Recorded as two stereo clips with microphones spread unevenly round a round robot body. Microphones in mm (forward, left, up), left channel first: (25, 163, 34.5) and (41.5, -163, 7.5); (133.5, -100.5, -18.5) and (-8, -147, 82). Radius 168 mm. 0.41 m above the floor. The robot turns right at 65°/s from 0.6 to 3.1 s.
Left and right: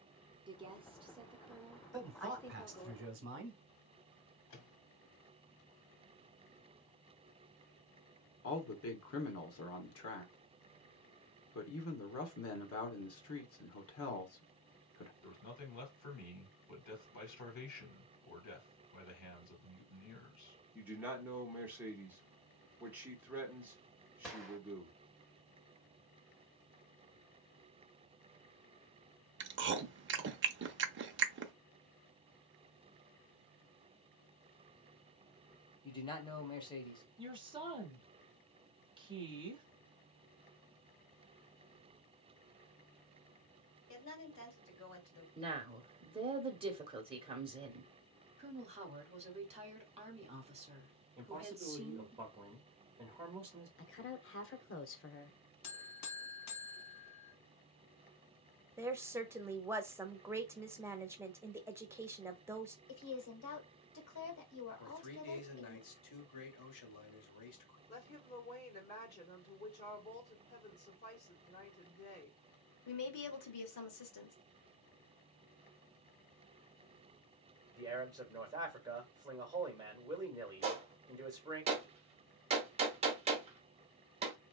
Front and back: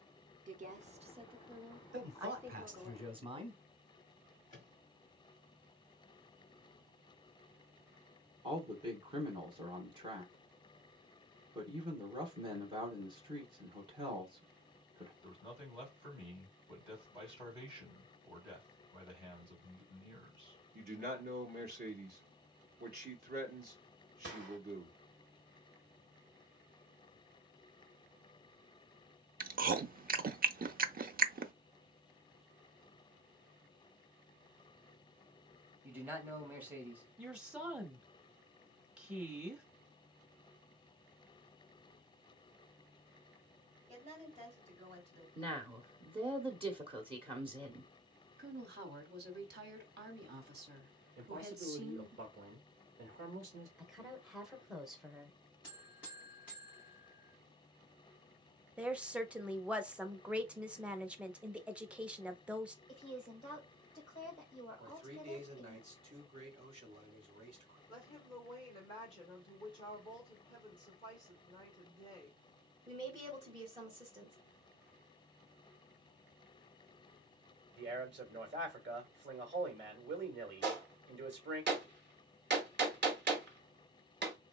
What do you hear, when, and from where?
0.5 s a woman speaking: 110° right, 0.7 m; by 2.9 s 45° left, 0.7 m
1.9 s a man speaking: 155° right, 1.4 m; by 3.6 s 80° right, 1.4 m
4.5 s a microwave: 115° left, 1.9 m
8.4 s a man speaking: 100° left, 1.3 m
15.2 s a man speaking: 100° left, 2 m
20.7 s a man speaking: 155° right, 1.3 m
24.2 s a gunshot: 175° right, 1.3 m
29.4 s chewing: 110° right, 0.6 m
35.8 s a man speaking: 25° left, 1.2 m
37.2 s a woman speaking: 30° right, 0.9 m
43.9 s a woman speaking: 125° left, 2 m
45.4 s a woman speaking: 70° right, 1.2 m
48.4 s a woman speaking: 145° right, 1.6 m
51.2 s a man speaking: 155° right, 1.3 m
53.8 s a woman speaking: 60° left, 1.0 m
55.6 s a buzzer: 115° left, 1.2 m
58.8 s a woman speaking: 20° right, 0.8 m
62.9 s a woman speaking: 85° left, 1.7 m
64.8 s a man speaking: 115° left, 1.6 m
67.9 s a woman speaking: 100° left, 1.5 m
72.9 s a woman speaking: 105° left, 1.3 m
77.8 s a man speaking: 160° right, 1.5 m
80.6 s a gunshot: 150° right, 1.2 m